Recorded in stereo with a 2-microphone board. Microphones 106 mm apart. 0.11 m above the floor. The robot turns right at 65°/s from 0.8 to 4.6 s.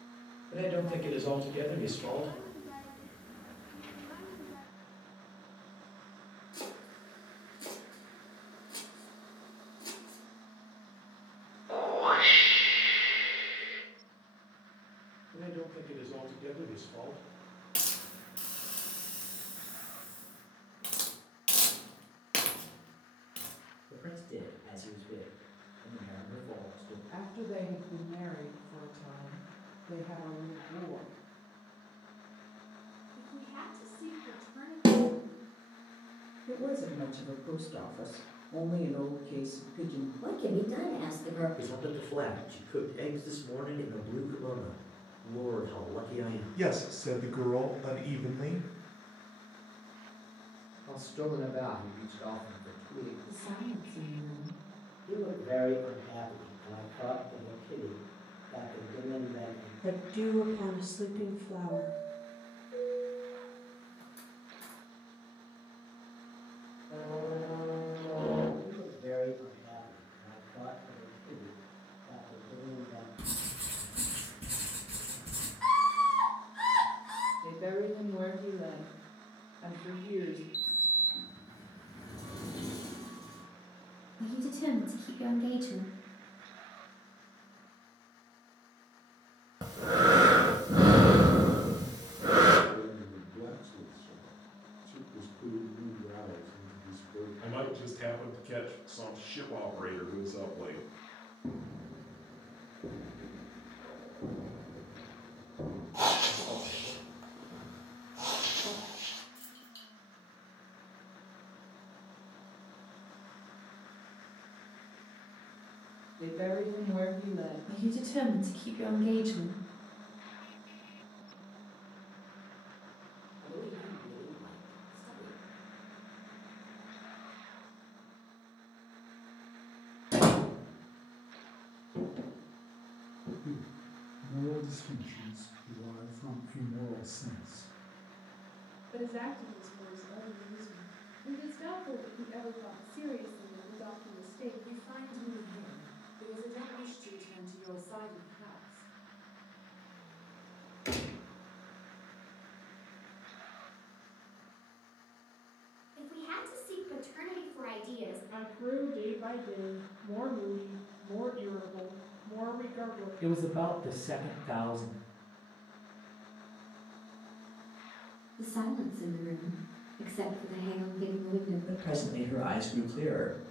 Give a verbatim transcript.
But I don't think it is altogether his fault. But I don't think it is altogether his fault. The prince did as he was bid, and the marriage revolved. After they had been married for a time, they had a little war. If we had to seek eternity. It wasn't much of a post office, only an old case of pigeon. What can be done? Asked the girl. It's up at the flat. She cooked eggs this morning in the blue kimono. Lord, how lucky I am. Yes, said the girl unevenly. While strolling about, he reached off and the twig. The silence in the room. He looked very unhappy, and I thought of a pity that the women that like dew upon a sleeping flower. He looked very unhappy, and I thought of a pity that the women that they buried him where he lay, and for years. Are you determined to keep your engagement? I might just happen to catch some ship operator who's up late. They buried him where he lay. Are you determined to keep your engagement? Moral distinctions derive from immoral sense. But his activities for his own reason. It is doubtful that he ever thought seriously of adopting the state. You find him with him. Because I don't wish to return to your side of the house. If we had to seek paternity for ideas, I grew day by day, more moody, more irritable, more regardless. It was about the second thousand. The silence in the room, except for the halo hitting the window. But presently her eyes grew clearer.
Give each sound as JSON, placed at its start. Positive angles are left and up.
{"t": 0.5, "sound": "a man speaking", "azimuth_deg": 165, "distance_m": 1.9}
{"t": 6.5, "sound": "chopping", "side_deg": 40, "distance_m": 0.6}
{"t": 11.7, "sound": "a whoosh", "side_deg": -5, "distance_m": 0.9}
{"t": 15.3, "sound": "a man speaking", "side_deg": -10, "distance_m": 1.5}
{"t": 17.8, "sound": "a hiss", "side_deg": 10, "distance_m": 0.8}
{"t": 23.9, "sound": "a man speaking", "side_deg": 30, "distance_m": 1.4}
{"t": 27.1, "sound": "a woman speaking", "side_deg": 35, "distance_m": 1.6}
{"t": 33.2, "sound": "a woman speaking", "side_deg": -30, "distance_m": 1.3}
{"t": 34.9, "sound": "a snare drum", "side_deg": -50, "distance_m": 0.5}
{"t": 36.5, "sound": "a woman speaking", "side_deg": 20, "distance_m": 1.6}
{"t": 40.2, "sound": "a woman speaking", "side_deg": 20, "distance_m": 1.4}
{"t": 41.6, "sound": "a man speaking", "side_deg": 20, "distance_m": 1.2}
{"t": 46.6, "sound": "a man speaking", "side_deg": -5, "distance_m": 1.2}
{"t": 50.9, "sound": "a man speaking", "side_deg": 25, "distance_m": 1.3}
{"t": 53.3, "sound": "a woman speaking", "side_deg": -40, "distance_m": 1.8}
{"t": 55.1, "sound": "a man speaking", "side_deg": 20, "distance_m": 1.4}
{"t": 59.8, "sound": "a woman speaking", "side_deg": -15, "distance_m": 1.5}
{"t": 61.7, "sound": "a chime", "side_deg": 70, "distance_m": 1.2}
{"t": 66.9, "sound": "a squeak", "side_deg": 20, "distance_m": 1.1}
{"t": 68.6, "sound": "a man speaking", "side_deg": -15, "distance_m": 1.7}
{"t": 73.2, "sound": "writing", "side_deg": -70, "distance_m": 1.2}
{"t": 75.6, "sound": "a scream", "side_deg": 5, "distance_m": 1.2}
{"t": 77.4, "sound": "a woman speaking", "side_deg": -40, "distance_m": 1.5}
{"t": 80.5, "sound": "a sliding door", "side_deg": 35, "distance_m": 0.5}
{"t": 84.2, "sound": "a woman speaking", "side_deg": 40, "distance_m": 1.6}
{"t": 89.6, "sound": "breathing", "side_deg": -40, "distance_m": 0.6}
{"t": 92.7, "sound": "a man speaking", "side_deg": 30, "distance_m": 1.4}
{"t": 97.4, "sound": "a man speaking", "side_deg": -5, "distance_m": 1.1}
{"t": 101.4, "sound": "footsteps", "side_deg": -5, "distance_m": 0.9}
{"t": 105.9, "sound": "breathing", "side_deg": -30, "distance_m": 0.7}
{"t": 109.3, "sound": "keys jangling", "side_deg": 30, "distance_m": 1.4}
{"t": 116.2, "sound": "a woman speaking", "side_deg": -40, "distance_m": 1.9}
{"t": 117.7, "sound": "a woman speaking", "side_deg": 10, "distance_m": 1.1}
{"t": 123.4, "sound": "a man speaking", "side_deg": -20, "distance_m": 1.3}
{"t": 130.1, "sound": "a door slam", "side_deg": -35, "distance_m": 1.9}
{"t": 131.9, "sound": "footsteps", "side_deg": -70, "distance_m": 1.8}
{"t": 133.4, "sound": "a man speaking", "side_deg": 30, "distance_m": 1.4}
{"t": 138.9, "sound": "a woman speaking", "side_deg": -25, "distance_m": 1.7}
{"t": 144.6, "sound": "a woman speaking", "side_deg": 20, "distance_m": 1.3}
{"t": 150.8, "sound": "a gunshot", "side_deg": 30, "distance_m": 0.6}
{"t": 156.0, "sound": "a woman speaking", "side_deg": -20, "distance_m": 1.9}
{"t": 158.3, "sound": "a woman speaking", "side_deg": -25, "distance_m": 1.8}
{"t": 163.2, "sound": "a man speaking", "side_deg": -10, "distance_m": 1.4}
{"t": 168.4, "sound": "a woman speaking", "side_deg": 10, "distance_m": 1.1}
{"t": 171.7, "sound": "a man speaking", "side_deg": 5, "distance_m": 2.0}